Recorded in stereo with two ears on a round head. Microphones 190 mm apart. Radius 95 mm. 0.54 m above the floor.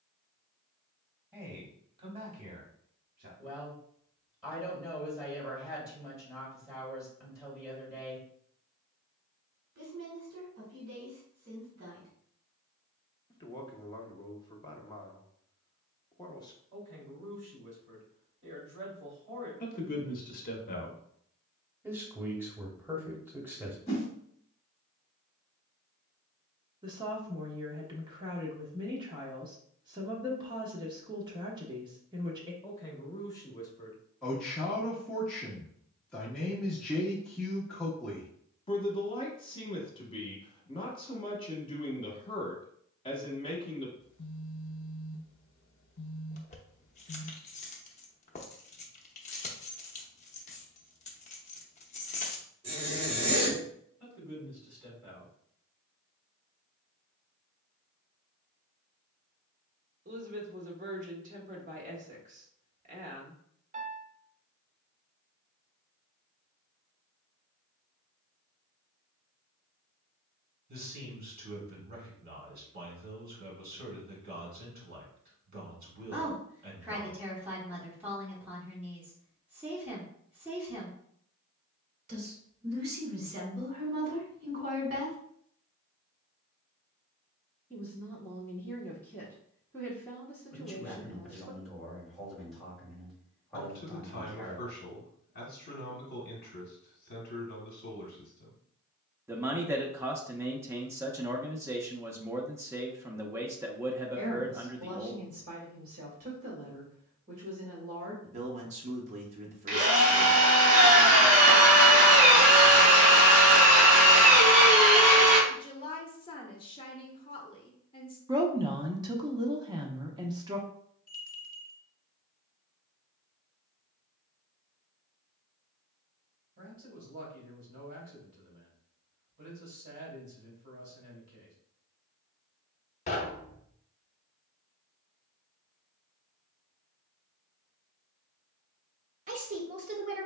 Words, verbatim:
Well, I don't know as I ever had too much in office hours until the other day. This minister a few days since died. After walking along the road for about a mile, water was. "Oh, kangaroo," she whispered. "They are dreadful, horrid." Had the goodness to step out. His squeaks were perfect successes. The sophomore year had been crowded with many trials, some of them positive school tragedies, in which "Oh, kangaroo," she whispered. "O child of fortune, thy name is J. Q. Copley." For the delight seemeth to be not so much in doing the hurt as in making the Had the goodness to step out. Elizabeth was a virgin tempered by Essex. Anne, This seems to have been recognized by those who have asserted that God's intellect, God's will, Oh! and cried God... the terrified mother, falling upon her knees. Save him! Save him! Does Lucy resemble her mother? Inquired Beth. He was not long in hearing of Kit, who had found a situation. Went to him and put his own door and hold him in talk a minute. Up to the time of Herschel, astronomical interest centered on the solar system. The money that it cost to maintain such an organization was more than saved from the waste that would have occurred Aramis, under the old... blushing in spite of himself, took the letter, which was in a large... The bill went smoothly through the first... The July sun is shining hotly, and... Grognon took a little hammer and struck... Perhaps it was lucky there was no accident to the men, but it's a sad incident for us in any case. I sleep most of the winter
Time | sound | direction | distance
1.3 | a man speaking | 10° right (ahead or behind) | 1.2 m
3.4 | a woman speaking | 5° right (ahead or behind) | 1.6 m
9.8 | a woman speaking | 50° right (ahead or behind) | 1.7 m
13.3 | a man speaking | 20° left (ahead or behind) | 0.6 m
16.7 | a man speaking | 35° right (ahead or behind) | 2.5 m
19.6 | a man speaking | 40° left (ahead or behind) | 0.8 m
21.8 | a man speaking | 10° right (ahead or behind) | 1.0 m
23.9 | a whoosh | 30° left (ahead or behind) | 1.4 m
26.8 | a woman speaking | 20° right (ahead or behind) | 1.1 m
32.6 | a man speaking | 15° left (ahead or behind) | 0.9 m
34.2 | a man speaking | 5° left (ahead or behind) | 0.9 m
38.7 | a man speaking | 25° left (ahead or behind) | 1.0 m
44.0 | a phone buzzing | 65° left (ahead or behind) | 1.1 m
46.3 | keys jangling | 35° left (ahead or behind) | 0.6 m
52.6 | a zipper | 30° right (ahead or behind) | 1.3 m
54.0 | a man speaking | 10° right (ahead or behind) | 2 m
60.0 | a woman speaking | 35° right (ahead or behind) | 1.1 m
63.7 | a piano | 40° right (ahead or behind) | 0.7 m
70.7 | a man speaking | 45° right (ahead or behind) | 2.5 m
76.1 | a woman speaking | 10° right (ahead or behind) | 1.5 m
82.1 | a woman speaking | 50° right (ahead or behind) | 1.9 m
87.7 | a woman speaking | 10° left (ahead or behind) | 1.2 m
90.5 | a man speaking | centre (ahead or behind) | 1.7 m
93.5 | a man speaking | 45° left (ahead or behind) | 1.5 m
99.3 | a man speaking | 15° right (ahead or behind) | 0.6 m
104.2 | a woman speaking | 40° right (ahead or behind) | 1.7 m
108.2 | a man speaking | 35° right (ahead or behind) | 0.8 m
109.7 | a drill | 40° right (ahead or behind) | 1.3 m
115.5 | a woman speaking | 25° left (ahead or behind) | 0.6 m
118.3 | a woman speaking | 20° right (ahead or behind) | 0.6 m
121.1 | a bell | 40° left (ahead or behind) | 0.5 m
126.6 | a man speaking | 40° right (ahead or behind) | 2.5 m
133.1 | knocking | 35° left (ahead or behind) | 0.6 m
139.3 | a woman speaking | 35° right (ahead or behind) | 1.3 m